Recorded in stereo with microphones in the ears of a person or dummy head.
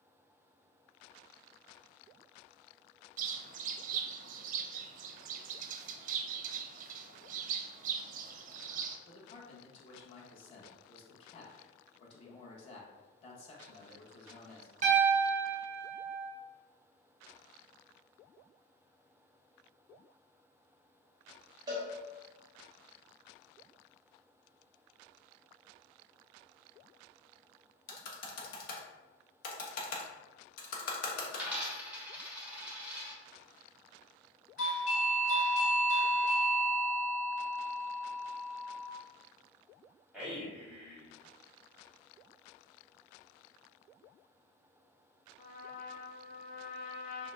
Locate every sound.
3.2 s a bird: 50° right (ahead or behind), 0.6 m
9.1 s a man speaking: 35° left (ahead or behind), 1.2 m
14.8 s a piano: 35° right (ahead or behind), 0.6 m
21.7 s a cowbell: 20° right (ahead or behind), 0.8 m
27.9 s typing on a keyboard: 55° left (ahead or behind), 1.0 m
31.4 s a dropped coin: 5° right (ahead or behind), 1.4 m
34.6 s a doorbell: 35° left (ahead or behind), 1.7 m
40.1 s a man speaking: 5° right (ahead or behind), 1.9 m
45.4 s a trumpet: 50° left (ahead or behind), 0.6 m